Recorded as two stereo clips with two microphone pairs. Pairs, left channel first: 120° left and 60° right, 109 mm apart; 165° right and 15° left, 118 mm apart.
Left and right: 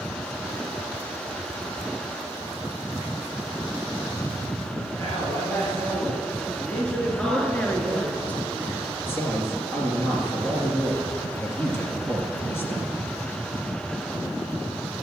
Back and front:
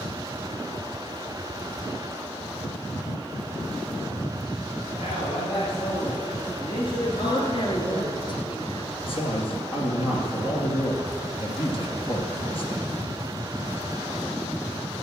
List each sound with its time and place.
4.9 s a man speaking: 175° left, 3 m; by 8.2 s 140° right, 1.8 m
7.2 s a woman speaking: 170° right, 1.7 m
9.0 s a man speaking: 175° right, 2.5 m